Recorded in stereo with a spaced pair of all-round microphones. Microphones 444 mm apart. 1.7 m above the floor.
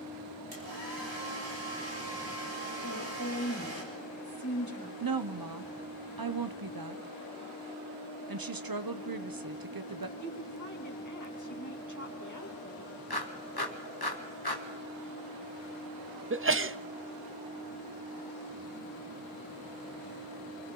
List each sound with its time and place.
0.5 s a hair dryer: 55° right (ahead or behind), 6 m
2.8 s a woman speaking: 50° left (ahead or behind), 5 m
5.0 s a woman speaking: 50° right (ahead or behind), 0.9 m
10.2 s a woman speaking: 40° left (ahead or behind), 2.5 m
13.1 s a clap: 55° left (ahead or behind), 1.6 m
16.3 s a sneeze: 30° right (ahead or behind), 0.5 m